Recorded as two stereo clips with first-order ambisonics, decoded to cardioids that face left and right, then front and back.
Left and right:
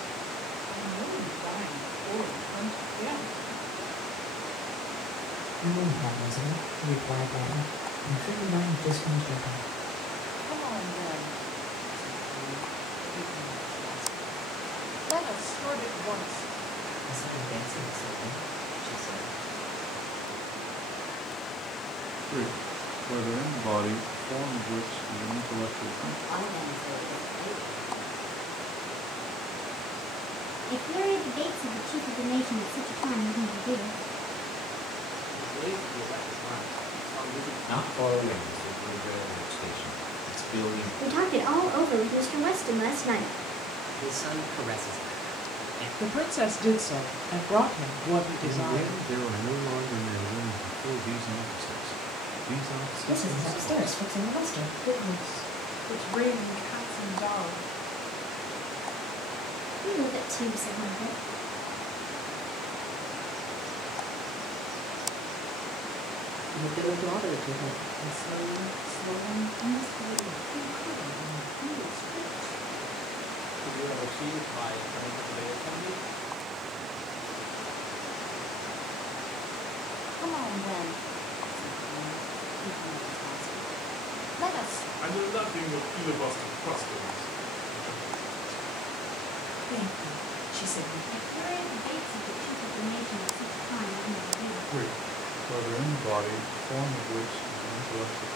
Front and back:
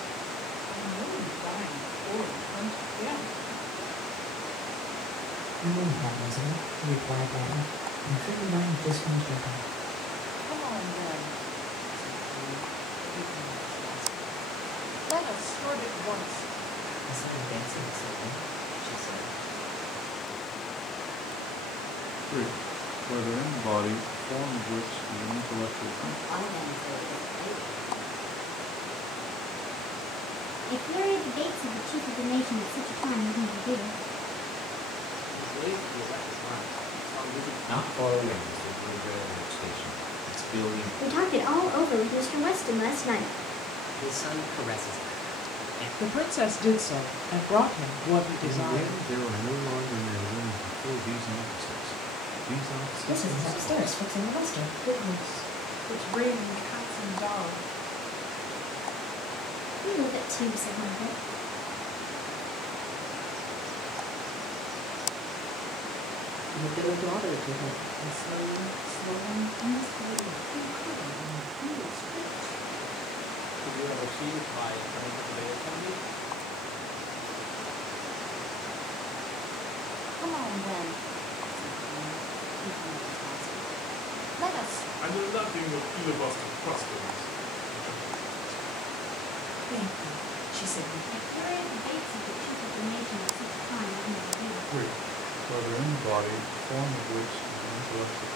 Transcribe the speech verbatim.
You know what happens, eh? You reply back. I'm sure you mind just finished your time. Come on, then. Let us start at once. I saw you dancing this evening, she said. Three. Whether in the body, form of which is an intellectual thing. If there are debates of the chief of the nation at such a time, what do you do? Not far away, Mister Railroad Station. It's building. We talked it all over with Mister Weston last night. His son caresses her. The princess did so, and brought him what he desired. There were no longer men willing to kill these officers. These officers. This is upstairs, fixing the Western. Goodness. It's raining cats and dogs. We live at two, said Margaret. And the little daughter to her, and slowly, slowly, and slowly, through color and through stretch. Did you ever see it by coming to the assembly? Come on, then. Let us. I know nothing of filibuster customs. Thank you, she said. If there are debates of the chief of the nation at such a time, I never do. Wait. Whether in the body, form of which is an intellectual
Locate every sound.
0.7 s a woman speaking: 50° right, 2 m
5.6 s a woman speaking: 115° left, 1.3 m
10.5 s a woman speaking: 35° left, 1.0 m
17.1 s a man speaking: 10° right, 2 m
22.3 s a man speaking: 30° right, 0.8 m
26.3 s a woman speaking: 55° left, 3 m
30.7 s a woman speaking: 20° left, 3 m
35.3 s a man speaking: 5° left, 1.2 m
37.7 s a man speaking: 60° left, 1.8 m
41.0 s a woman speaking: 45° right, 1.4 m
44.0 s a man speaking: 50° right, 0.9 m
46.0 s a woman speaking: 20° left, 1.0 m
48.4 s a man speaking: 100° right, 0.8 m
53.1 s a woman speaking: 15° left, 3 m
54.8 s a woman speaking: 55° left, 2 m
59.8 s a woman speaking: straight ahead, 2.5 m
66.5 s a woman speaking: 115° right, 0.8 m
68.0 s a woman speaking: straight behind, 1.2 m
69.6 s a woman speaking: 150° right, 1.1 m
73.6 s a man speaking: 25° left, 1.6 m
80.2 s a woman speaking: 120° left, 0.7 m
85.0 s a man speaking: 20° left, 2.0 m
89.7 s a woman speaking: 75° left, 1.6 m
91.1 s a woman speaking: 30° left, 3 m
94.7 s a man speaking: 170° right, 0.9 m